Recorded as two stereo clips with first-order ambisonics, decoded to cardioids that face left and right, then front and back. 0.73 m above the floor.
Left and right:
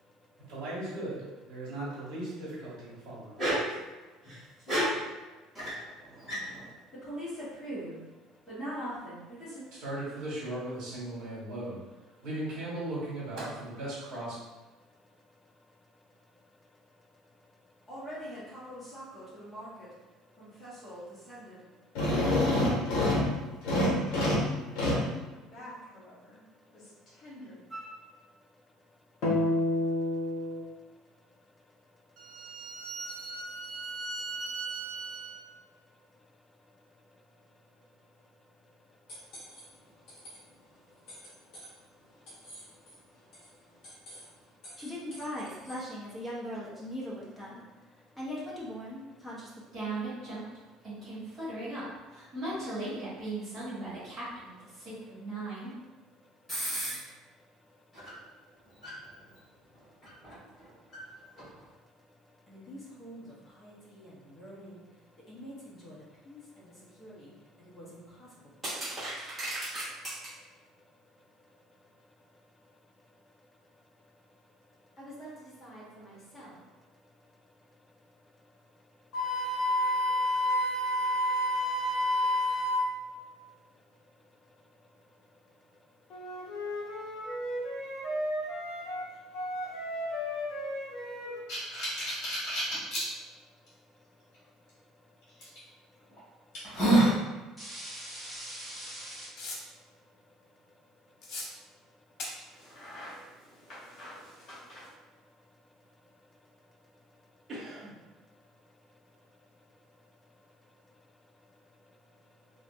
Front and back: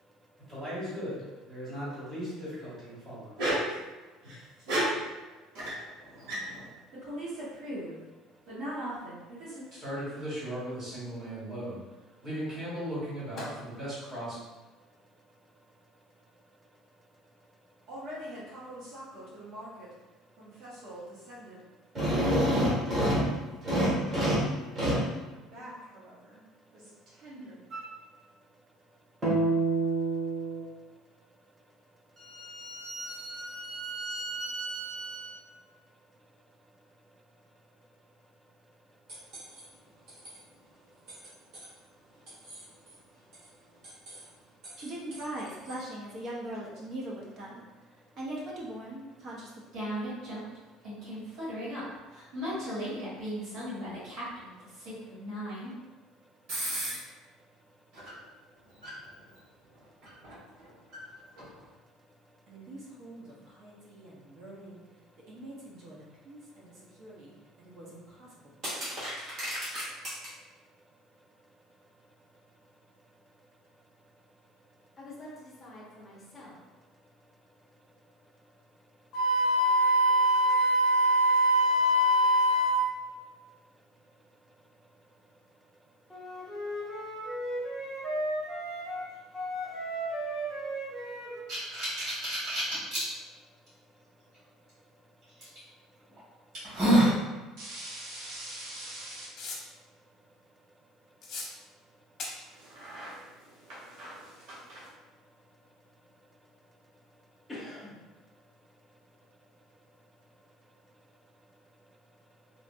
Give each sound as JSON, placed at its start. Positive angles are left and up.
{"t": 0.4, "sound": "a man speaking", "azimuth_deg": -110, "distance_m": 1.5}
{"t": 3.4, "sound": "a dog barking", "azimuth_deg": -170, "distance_m": 1.4}
{"t": 5.5, "sound": "a squeak", "azimuth_deg": 170, "distance_m": 1.2}
{"t": 6.9, "sound": "a woman speaking", "azimuth_deg": 170, "distance_m": 1.3}
{"t": 9.7, "sound": "a man speaking", "azimuth_deg": -125, "distance_m": 1.5}
{"t": 13.4, "sound": "a microwave", "azimuth_deg": -55, "distance_m": 0.9}
{"t": 17.9, "sound": "a woman speaking", "azimuth_deg": 160, "distance_m": 1.1}
{"t": 21.9, "sound": "a drill", "azimuth_deg": 110, "distance_m": 0.8}
{"t": 25.3, "sound": "a woman speaking", "azimuth_deg": 140, "distance_m": 0.9}
{"t": 27.7, "sound": "a flute", "azimuth_deg": 175, "distance_m": 0.5}
{"t": 29.2, "sound": "a guitar", "azimuth_deg": 115, "distance_m": 1.1}
{"t": 32.2, "sound": "a violin", "azimuth_deg": -120, "distance_m": 0.6}
{"t": 39.1, "sound": "cutlery clinking", "azimuth_deg": 135, "distance_m": 1.1}
{"t": 44.8, "sound": "a woman speaking", "azimuth_deg": 175, "distance_m": 0.6}
{"t": 49.7, "sound": "a woman speaking", "azimuth_deg": -160, "distance_m": 1.7}
{"t": 56.5, "sound": "a hiss", "azimuth_deg": 170, "distance_m": 1.8}
{"t": 57.9, "sound": "a squeak", "azimuth_deg": 160, "distance_m": 1.6}
{"t": 62.5, "sound": "a woman speaking", "azimuth_deg": 150, "distance_m": 0.8}
{"t": 68.6, "sound": "crushing", "azimuth_deg": -170, "distance_m": 1.1}
{"t": 75.0, "sound": "a woman speaking", "azimuth_deg": 65, "distance_m": 0.8}
{"t": 79.1, "sound": "a flute", "azimuth_deg": 55, "distance_m": 0.6}
{"t": 86.1, "sound": "a flute", "azimuth_deg": 100, "distance_m": 0.8}
{"t": 91.5, "sound": "breathing", "azimuth_deg": 130, "distance_m": 1.9}
{"t": 97.6, "sound": "frying", "azimuth_deg": 175, "distance_m": 0.9}
{"t": 99.4, "sound": "tearing paper", "azimuth_deg": 55, "distance_m": 0.7}
{"t": 102.5, "sound": "a crack", "azimuth_deg": 150, "distance_m": 0.9}
{"t": 107.5, "sound": "a cough", "azimuth_deg": -85, "distance_m": 0.7}